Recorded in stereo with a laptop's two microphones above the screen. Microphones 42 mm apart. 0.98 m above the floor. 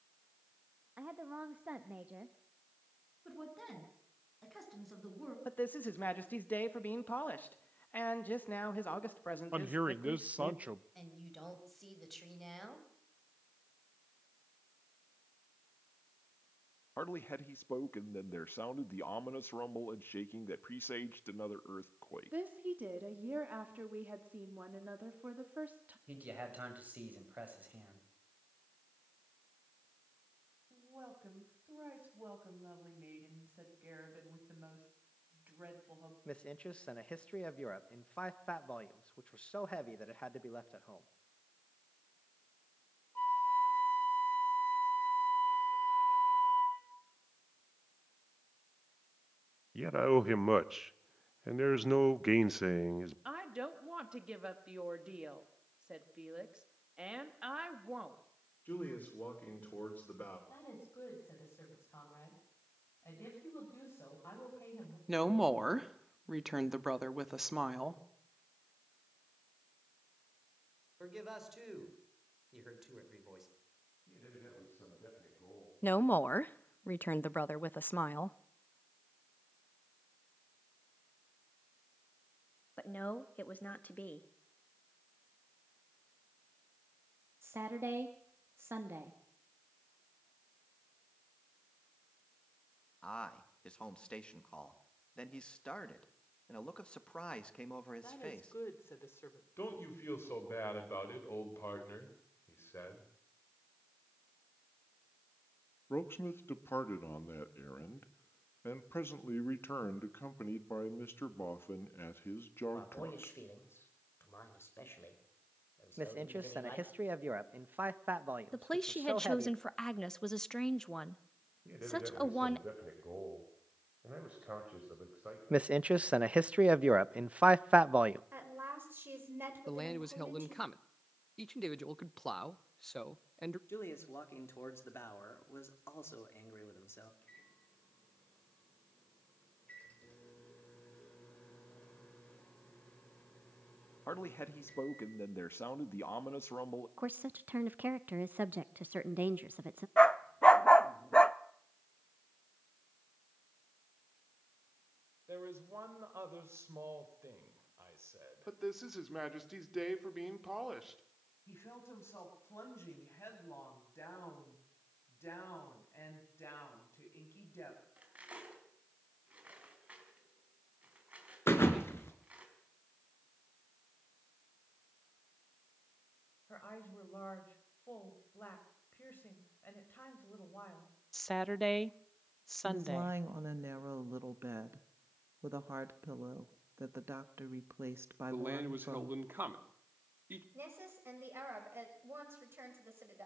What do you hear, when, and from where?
1.0 s a woman speaking: 35° right (ahead or behind), 1.2 m
3.2 s a woman speaking: centre (ahead or behind), 8.5 m
5.5 s a man speaking: 45° left (ahead or behind), 1.4 m
9.5 s a man speaking: 35° right (ahead or behind), 0.9 m
10.9 s a woman speaking: centre (ahead or behind), 5.5 m
17.0 s a man speaking: 55° left (ahead or behind), 0.9 m
22.3 s a woman speaking: 40° right (ahead or behind), 1.7 m
26.1 s a man speaking: 40° right (ahead or behind), 6 m
30.7 s a woman speaking: 45° right (ahead or behind), 7.5 m
36.2 s a man speaking: 25° left (ahead or behind), 1.1 m
43.1 s a flute: 40° left (ahead or behind), 3.5 m
49.8 s a man speaking: 5° right (ahead or behind), 0.6 m
53.2 s a woman speaking: 20° right (ahead or behind), 1.6 m
58.6 s a man speaking: 50° left (ahead or behind), 3 m
60.5 s a woman speaking: 80° left, 8 m
65.1 s a woman speaking: 10° right (ahead or behind), 1.5 m
71.0 s a man speaking: 5° right (ahead or behind), 3.5 m
74.1 s a man speaking: 60° left (ahead or behind), 9 m
75.8 s a woman speaking: 45° left (ahead or behind), 0.6 m
82.8 s a woman speaking: 45° left (ahead or behind), 1.1 m
87.4 s a woman speaking: 70° right (ahead or behind), 1.9 m
93.0 s a man speaking: 25° left (ahead or behind), 1.4 m
98.0 s a woman speaking: 70° left (ahead or behind), 3 m
99.6 s a man speaking: 75° left (ahead or behind), 5 m
105.9 s a man speaking: 65° left (ahead or behind), 1.4 m
112.7 s a man speaking: 70° left (ahead or behind), 4.5 m
116.0 s a man speaking: 50° right (ahead or behind), 1.1 m
118.5 s a woman speaking: 10° left (ahead or behind), 0.9 m
121.7 s a man speaking: 30° right (ahead or behind), 4.5 m
125.5 s a man speaking: 30° right (ahead or behind), 0.6 m
128.3 s a woman speaking: 60° right (ahead or behind), 4.5 m
129.7 s a man speaking: 5° left (ahead or behind), 0.7 m
133.7 s a man speaking: 75° left (ahead or behind), 2.5 m
137.2 s a microwave: 35° left (ahead or behind), 4 m
144.1 s a man speaking: 65° left (ahead or behind), 1.1 m
147.0 s a woman speaking: 50° right (ahead or behind), 0.6 m
150.0 s a dog barking: 25° left (ahead or behind), 0.5 m
155.3 s a man speaking: 85° right, 3.5 m
158.5 s a man speaking: 10° right (ahead or behind), 2.5 m
161.5 s a woman speaking: 80° left, 7.5 m
168.0 s cutlery clinking: 35° right (ahead or behind), 4.5 m
171.5 s a thud: 70° left (ahead or behind), 3 m
176.5 s a woman speaking: 50° left (ahead or behind), 6 m
181.1 s a woman speaking: 5° left (ahead or behind), 0.7 m
182.6 s a woman speaking: 75° right (ahead or behind), 0.9 m
188.3 s a man speaking: 55° right (ahead or behind), 2 m
190.5 s a woman speaking: 65° right (ahead or behind), 6 m